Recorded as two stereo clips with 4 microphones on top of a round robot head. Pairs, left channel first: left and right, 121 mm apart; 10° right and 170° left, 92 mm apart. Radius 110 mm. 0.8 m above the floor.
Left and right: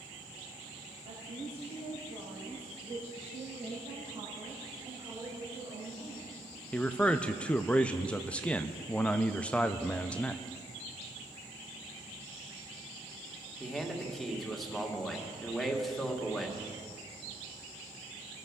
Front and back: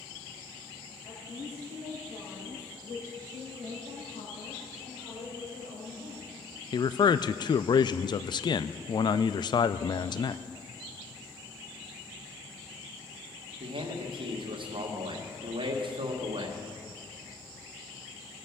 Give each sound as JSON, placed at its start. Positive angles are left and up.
{"t": 1.1, "sound": "a woman speaking", "azimuth_deg": -35, "distance_m": 5.5}
{"t": 6.7, "sound": "a man speaking", "azimuth_deg": 10, "distance_m": 0.5}
{"t": 13.6, "sound": "a man speaking", "azimuth_deg": 175, "distance_m": 2.0}